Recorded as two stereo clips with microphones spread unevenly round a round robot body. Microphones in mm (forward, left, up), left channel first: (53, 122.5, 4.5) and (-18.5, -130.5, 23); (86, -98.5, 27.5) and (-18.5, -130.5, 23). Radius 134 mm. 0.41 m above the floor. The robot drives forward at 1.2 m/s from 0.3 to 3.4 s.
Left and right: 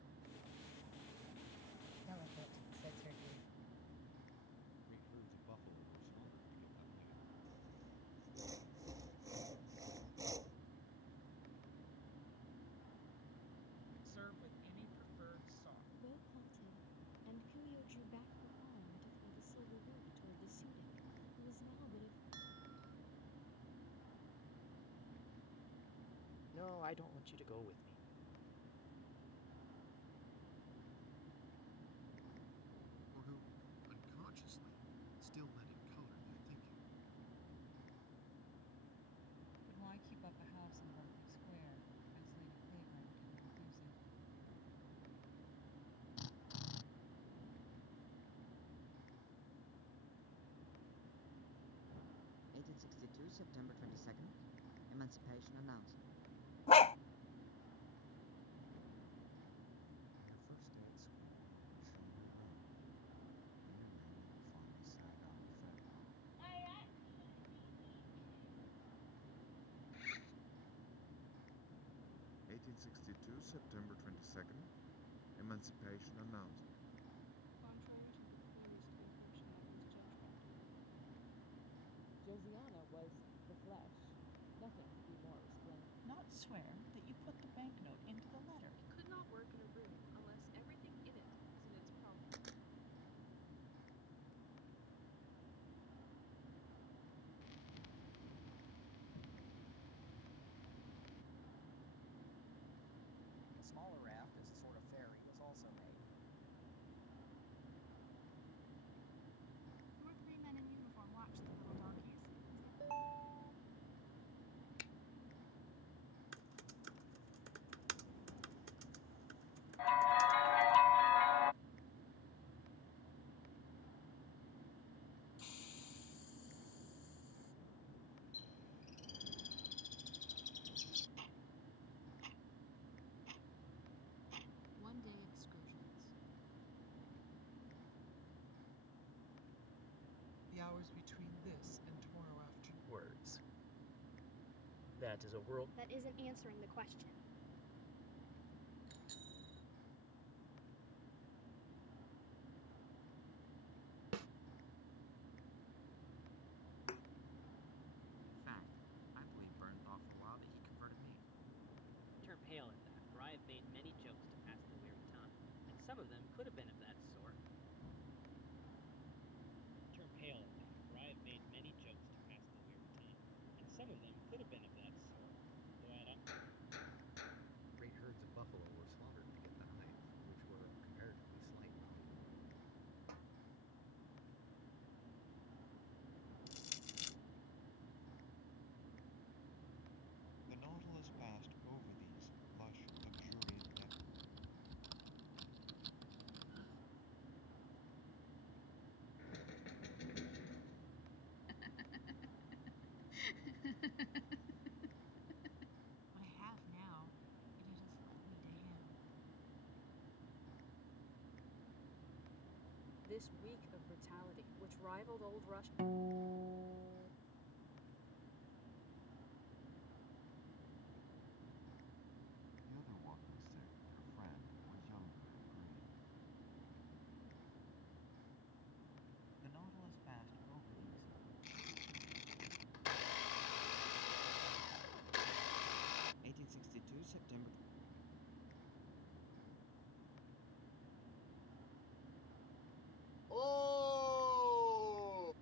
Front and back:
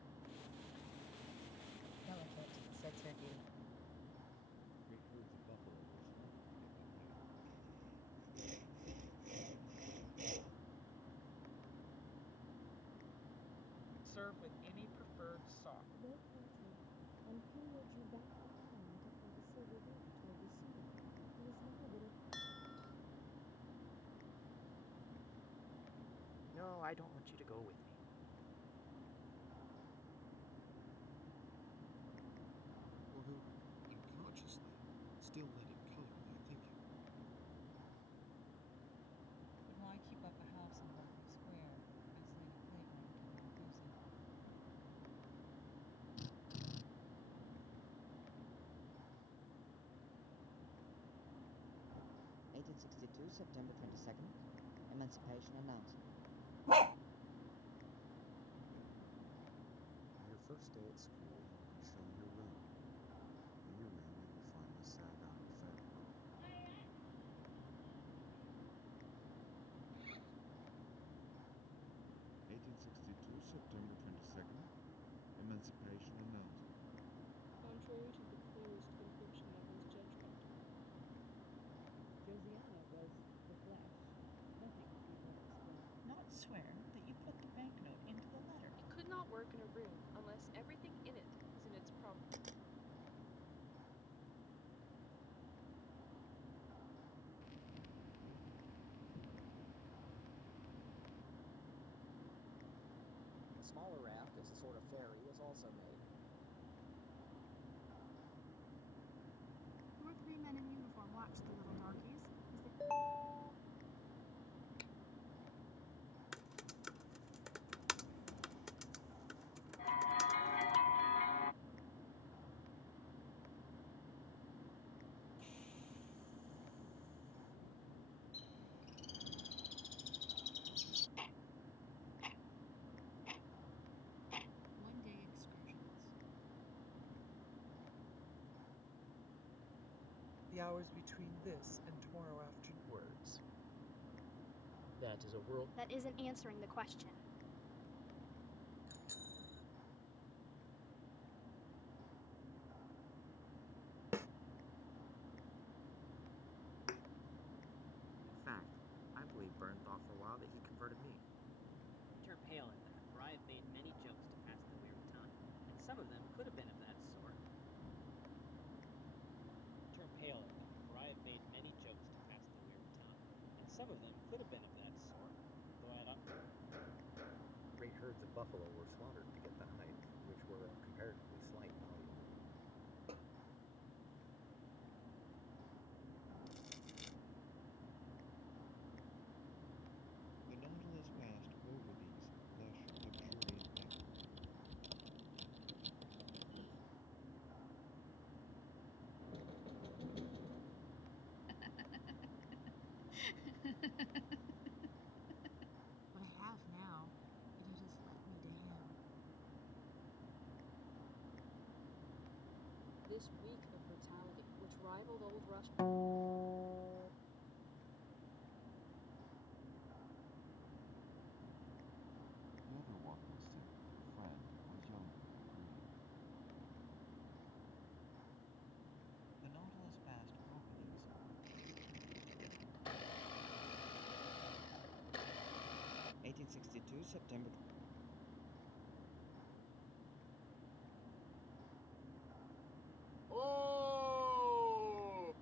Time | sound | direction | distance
2.1 | a woman speaking | 25° right | ?
4.9 | a man speaking | 50° left | ?
7.5 | sawing | 175° left | ?
14.1 | a woman speaking | 60° right | ?
15.9 | a woman speaking | 125° left | ?
22.3 | a chime | 70° right | ?
26.5 | a man speaking | 65° left | ?
33.1 | a man speaking | 140° right | ?
39.7 | a woman speaking | 15° left | ?
46.2 | a drill | 55° left | ?
52.5 | a man speaking | 160° right | ?
56.7 | a dog barking | 145° left | ?
60.2 | a man speaking | 105° right | ?
66.4 | a child speaking | 70° left | ?
69.9 | a zipper | 130° left | ?
72.5 | a man speaking | 155° left | ?
77.6 | a woman speaking | 135° right | ?
82.2 | a woman speaking | 150° left | ?
86.0 | a woman speaking | 175° right | ?
88.8 | a woman speaking | 75° right | ?
92.3 | a camera shutter | 160° right | ?
97.4 | a thud | 55° left | ?
103.6 | a man speaking | 115° right | ?
110.0 | a woman speaking | 100° right | ?
112.8 | a ringtone | 70° right | ?
114.8 | a finger snap | 60° left | ?
116.3 | typing on a keyboard | 80° right | ?
119.8 | a bell | 65° left | ?
125.4 | a hiss | 105° left | ?
128.3 | a bird | 15° left | ?
131.2 | ticking | 60° right | ?
134.8 | a woman speaking | straight behind | ?
140.5 | a woman speaking | 100° right | ?
142.9 | a man speaking | 170° left | ?
145.8 | a woman speaking | 85° right | ?
148.9 | a bicycle bell | 95° right | ?
154.1 | a snare drum | 100° right | ?
156.9 | a thud | 5° left | ?
158.3 | a man speaking | 95° right | ?
162.2 | a man speaking | 5° left | ?
167.8 | an explosion | 45° left | ?
169.9 | a man speaking | 45° right | ?
176.3 | a gunshot | 115° left | ?
177.8 | a man speaking | 100° right | ?
183.1 | a snare drum | 130° right | ?
186.5 | crushing | 105° left | ?
190.5 | a man speaking | 60° left | ?
192.9 | typing on a keyboard | 145° right | ?
199.2 | knocking | 125° left | ?
201.5 | laughter | 20° left | ?
206.1 | a woman speaking | 105° right | ?
213.1 | a woman speaking | 170° left | ?
215.8 | a guitar | 45° right | ?
222.7 | a man speaking | 130° right | ?
229.4 | a man speaking | 10° right | ?
231.4 | tearing paper | 140° left | ?
232.7 | a blender | 75° left | ?
236.2 | a man speaking | 150° right | ?
243.3 | a shout | 135° left | ?